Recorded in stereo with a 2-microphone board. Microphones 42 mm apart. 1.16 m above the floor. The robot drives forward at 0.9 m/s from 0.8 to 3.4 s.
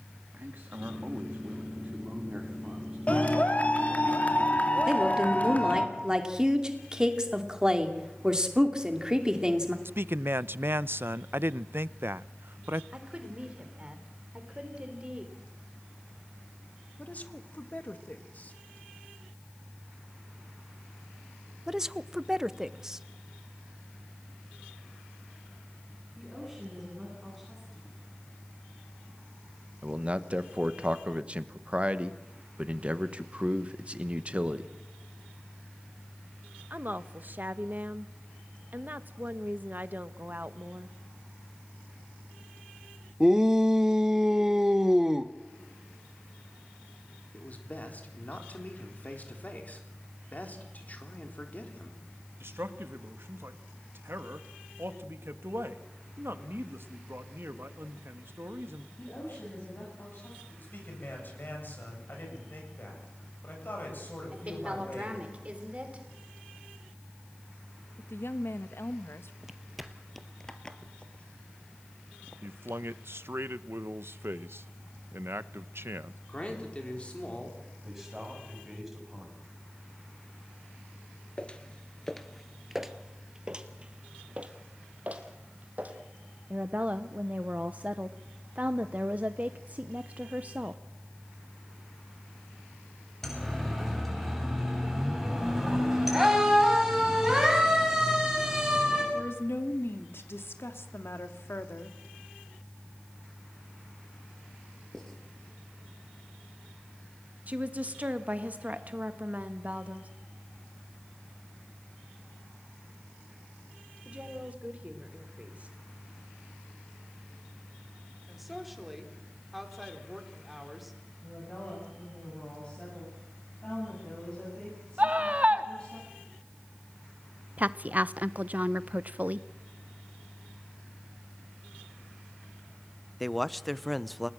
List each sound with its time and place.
0.3 s a man speaking: 45° right (ahead or behind), 2.0 m; by 3.0 s 25° right (ahead or behind), 3.5 m
3.1 s a clap: 35° left (ahead or behind), 2 m; by 5.9 s 40° left (ahead or behind), 2.0 m
4.9 s a woman speaking: 20° right (ahead or behind), 2.5 m
9.8 s a man speaking: 65° right (ahead or behind), 0.6 m
12.9 s a woman speaking: 25° right (ahead or behind), 3.5 m
17.0 s a woman speaking: 40° left (ahead or behind), 1.5 m
21.7 s a woman speaking: 10° right (ahead or behind), 0.7 m
26.2 s a woman speaking: centre (ahead or behind), 9.5 m
29.8 s a man speaking: 30° right (ahead or behind), 1.2 m
36.7 s a woman speaking: 45° right (ahead or behind), 1.0 m
43.2 s a shout: 15° right (ahead or behind), 0.6 m
47.3 s a man speaking: 40° left (ahead or behind), 3.5 m
52.4 s a man speaking: 70° right (ahead or behind), 1.8 m
59.0 s a woman speaking: 65° left (ahead or behind), 7.5 m
60.6 s a man speaking: 50° left (ahead or behind), 8 m
64.3 s a woman speaking: 30° right (ahead or behind), 4.5 m
68.0 s a woman speaking: 70° left (ahead or behind), 1.1 m
69.4 s footsteps: 10° right (ahead or behind), 1.7 m; by 73.0 s 55° left (ahead or behind), 2 m
72.4 s a man speaking: 70° right (ahead or behind), 0.9 m
76.3 s a man speaking: 30° left (ahead or behind), 3.5 m
77.8 s a man speaking: 5° right (ahead or behind), 8 m
81.4 s footsteps: 30° left (ahead or behind), 1.3 m; by 86.0 s 40° right (ahead or behind), 3.5 m
86.5 s a woman speaking: 35° right (ahead or behind), 0.8 m
93.2 s a siren: 5° left (ahead or behind), 6.5 m; by 99.0 s 15° right (ahead or behind), 9 m
99.1 s a woman speaking: 75° left (ahead or behind), 1.9 m
104.9 s writing: 10° left (ahead or behind), 5.5 m
107.5 s a woman speaking: 40° right (ahead or behind), 1.5 m
114.0 s a woman speaking: 35° right (ahead or behind), 3.5 m
118.3 s a woman speaking: 5° right (ahead or behind), 3.5 m
121.2 s a woman speaking: 30° left (ahead or behind), 8.5 m
125.0 s a scream: 35° right (ahead or behind), 1.7 m
127.6 s a woman speaking: 40° right (ahead or behind), 0.7 m
133.2 s a man speaking: centre (ahead or behind), 0.6 m